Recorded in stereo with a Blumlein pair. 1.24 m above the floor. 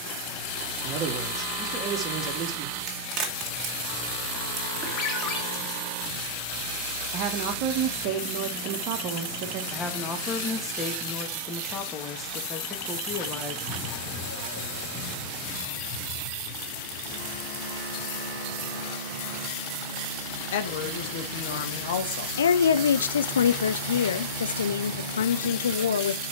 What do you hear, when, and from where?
0.8 s a man speaking: 20° right, 2 m
2.9 s a crack: 30° right, 2.5 m
5.0 s a ringtone: 35° left, 4 m
7.1 s a woman speaking: 40° right, 1.1 m
9.7 s a woman speaking: 20° left, 1.8 m
13.7 s an explosion: 25° left, 4.5 m
20.5 s a woman speaking: 55° left, 1.8 m
22.4 s a woman speaking: 65° left, 0.6 m